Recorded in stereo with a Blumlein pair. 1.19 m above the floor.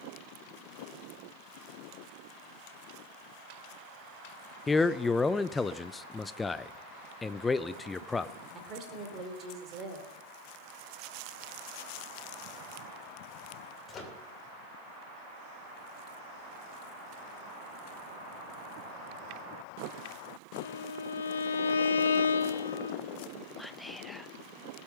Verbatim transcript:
Here, your own intelligence must guide, and greatly to your profit. I personally believe Jesus lived.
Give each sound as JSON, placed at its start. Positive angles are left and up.
{"t": 4.7, "sound": "a man speaking", "azimuth_deg": 10, "distance_m": 0.6}
{"t": 8.5, "sound": "a woman speaking", "azimuth_deg": -30, "distance_m": 3.0}
{"t": 13.9, "sound": "a microwave", "azimuth_deg": 20, "distance_m": 3.0}
{"t": 20.6, "sound": "a violin", "azimuth_deg": 65, "distance_m": 0.7}
{"t": 23.6, "sound": "whispering", "azimuth_deg": 5, "distance_m": 1.0}